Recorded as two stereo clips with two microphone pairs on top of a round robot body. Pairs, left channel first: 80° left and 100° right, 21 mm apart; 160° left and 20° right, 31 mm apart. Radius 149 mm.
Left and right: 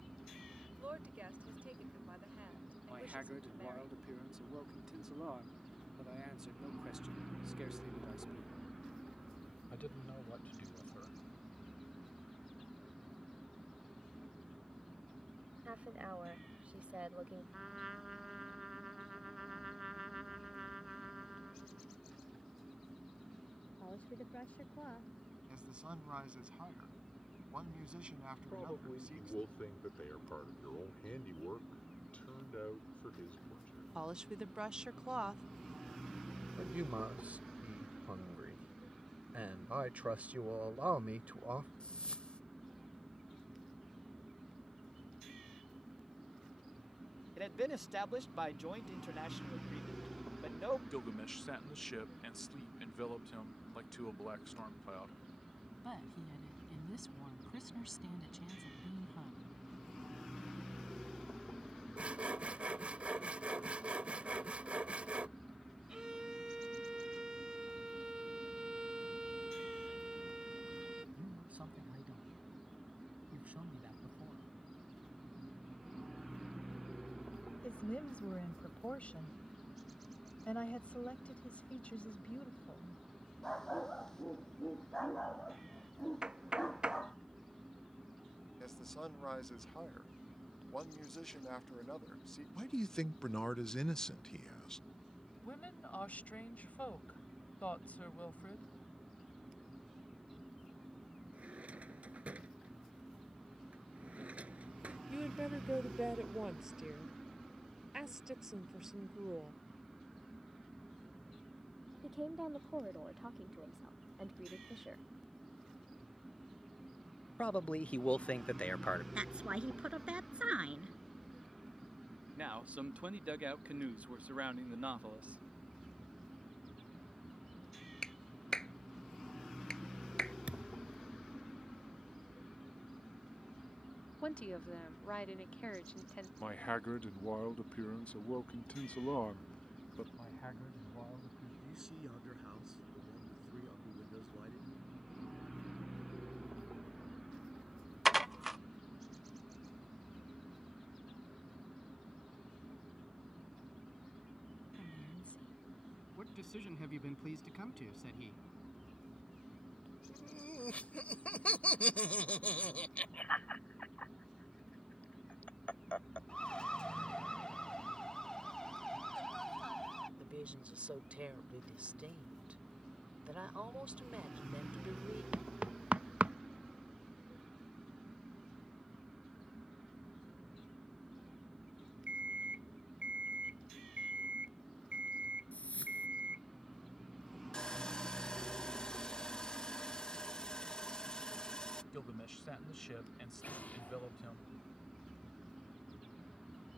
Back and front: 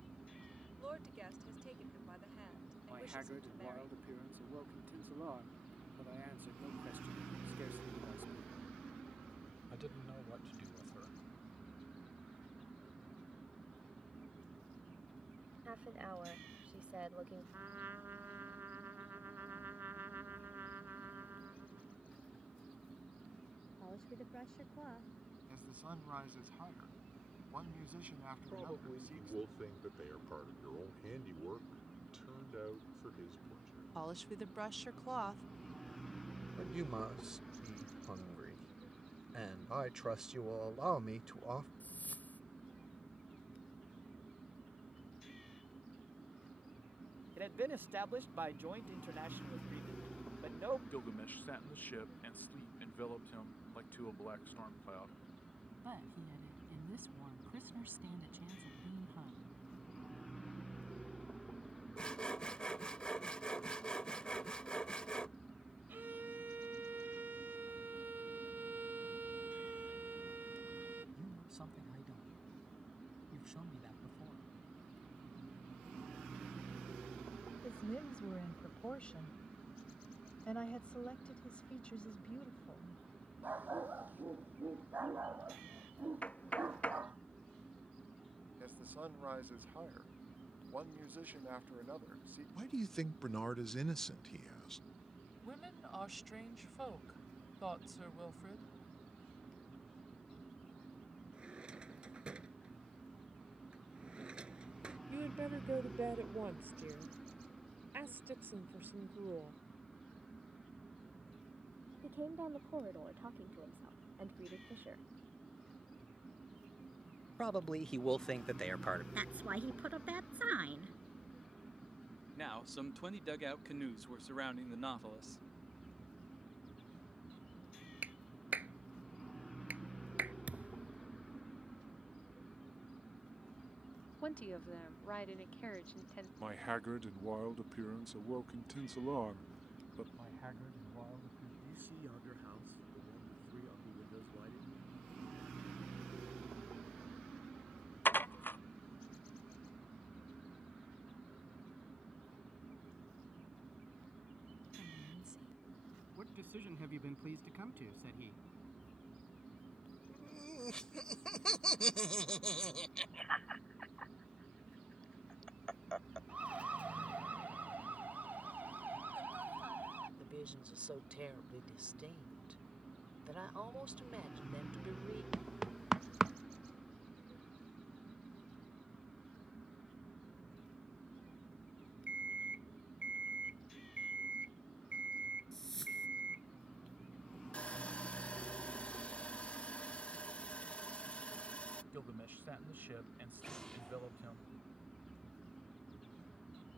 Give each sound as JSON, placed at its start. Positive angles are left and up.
{"t": 0.8, "sound": "a woman speaking", "azimuth_deg": -85}
{"t": 2.9, "sound": "a man speaking", "azimuth_deg": -30}
{"t": 9.7, "sound": "a man speaking", "azimuth_deg": 70}
{"t": 15.7, "sound": "a woman speaking", "azimuth_deg": -70}
{"t": 17.5, "sound": "a trumpet", "azimuth_deg": -25}
{"t": 23.8, "sound": "a woman speaking", "azimuth_deg": 95}
{"t": 25.5, "sound": "a man speaking", "azimuth_deg": -60}
{"t": 28.5, "sound": "a man speaking", "azimuth_deg": 60}
{"t": 34.0, "sound": "a woman speaking", "azimuth_deg": -105}
{"t": 36.6, "sound": "a man speaking", "azimuth_deg": -90}
{"t": 41.8, "sound": "a whoosh", "azimuth_deg": 125}
{"t": 47.4, "sound": "a man speaking", "azimuth_deg": -20}
{"t": 50.9, "sound": "a man speaking", "azimuth_deg": 155}
{"t": 55.8, "sound": "a woman speaking", "azimuth_deg": 0}
{"t": 62.0, "sound": "sawing", "azimuth_deg": -130}
{"t": 65.9, "sound": "a violin", "azimuth_deg": -40}
{"t": 71.2, "sound": "a man speaking", "azimuth_deg": -85}
{"t": 77.6, "sound": "a woman speaking", "azimuth_deg": 110}
{"t": 83.4, "sound": "a dog barking", "azimuth_deg": 15}
{"t": 86.2, "sound": "knocking", "azimuth_deg": -150}
{"t": 88.6, "sound": "a man speaking", "azimuth_deg": 10}
{"t": 92.5, "sound": "a man speaking", "azimuth_deg": 100}
{"t": 95.4, "sound": "a woman speaking", "azimuth_deg": 75}
{"t": 101.3, "sound": "a drawer", "azimuth_deg": -75}
{"t": 105.1, "sound": "a woman speaking", "azimuth_deg": -30}
{"t": 112.0, "sound": "a woman speaking", "azimuth_deg": -15}
{"t": 117.4, "sound": "a man speaking", "azimuth_deg": 95}
{"t": 119.2, "sound": "a woman speaking", "azimuth_deg": -55}
{"t": 122.3, "sound": "a man speaking", "azimuth_deg": -105}
{"t": 128.0, "sound": "a clap", "azimuth_deg": 20}
{"t": 130.5, "sound": "a thud", "azimuth_deg": -60}
{"t": 134.2, "sound": "a woman speaking", "azimuth_deg": 115}
{"t": 136.4, "sound": "a man speaking", "azimuth_deg": 65}
{"t": 140.2, "sound": "a man speaking", "azimuth_deg": 45}
{"t": 141.6, "sound": "a man speaking", "azimuth_deg": -30}
{"t": 148.1, "sound": "dishes clattering", "azimuth_deg": 175}
{"t": 154.8, "sound": "a woman speaking", "azimuth_deg": 55}
{"t": 156.2, "sound": "a man speaking", "azimuth_deg": 5}
{"t": 160.1, "sound": "laughter", "azimuth_deg": 95}
{"t": 166.3, "sound": "a siren", "azimuth_deg": 35}
{"t": 170.2, "sound": "a woman speaking", "azimuth_deg": -70}
{"t": 175.3, "sound": "knocking", "azimuth_deg": -90}
{"t": 182.1, "sound": "an alarm clock", "azimuth_deg": -65}
{"t": 185.5, "sound": "a whoosh", "azimuth_deg": 85}
{"t": 187.5, "sound": "sawing", "azimuth_deg": 130}
{"t": 191.9, "sound": "a man speaking", "azimuth_deg": 10}
{"t": 193.4, "sound": "an explosion", "azimuth_deg": 95}